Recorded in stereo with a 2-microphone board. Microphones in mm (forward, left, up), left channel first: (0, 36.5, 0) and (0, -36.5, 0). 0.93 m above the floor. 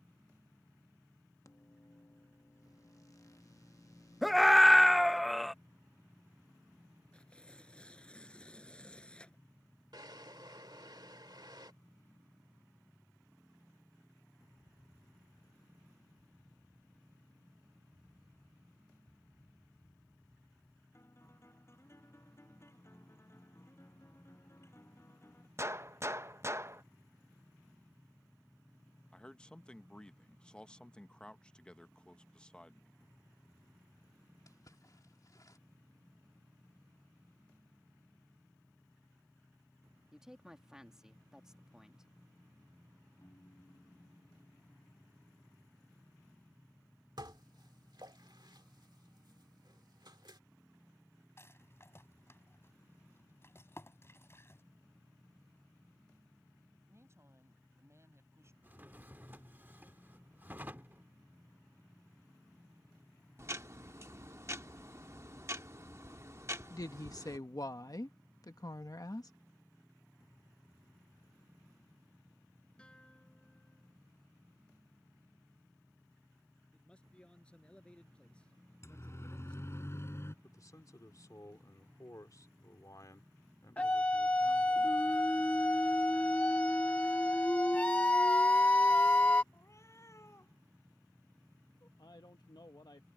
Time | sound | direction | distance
1.4 | a microwave | 45° left (ahead or behind) | ?
4.2 | a scream | centre (ahead or behind) | ?
7.1 | tearing paper | 15° left (ahead or behind) | ?
9.9 | a drawer | 70° right (ahead or behind) | ?
14.6 | an explosion | 25° left (ahead or behind) | ?
20.9 | a guitar | 35° left (ahead or behind) | ?
25.6 | a gunshot | 40° right (ahead or behind) | ?
29.1 | a man speaking | 10° left (ahead or behind) | ?
34.5 | a splash | 55° left (ahead or behind) | ?
40.1 | a woman speaking | 10° right (ahead or behind) | ?
43.2 | a piano | 45° left (ahead or behind) | ?
47.2 | dishes clattering | 75° right (ahead or behind) | ?
51.4 | a rattle | 35° left (ahead or behind) | ?
56.9 | a woman speaking | 40° right (ahead or behind) | ?
58.6 | a drawer | 25° right (ahead or behind) | ?
63.4 | ticking | 40° right (ahead or behind) | ?
66.7 | a woman speaking | 55° left (ahead or behind) | ?
72.8 | a guitar | 15° left (ahead or behind) | ?
76.7 | a man speaking | 15° left (ahead or behind) | ?
78.8 | a siren | 40° left (ahead or behind) | ?
80.4 | a man speaking | 50° left (ahead or behind) | ?
83.8 | a scream | 20° left (ahead or behind) | ?
89.5 | a cat meowing | 40° left (ahead or behind) | ?
92.0 | a man speaking | 65° left (ahead or behind) | ?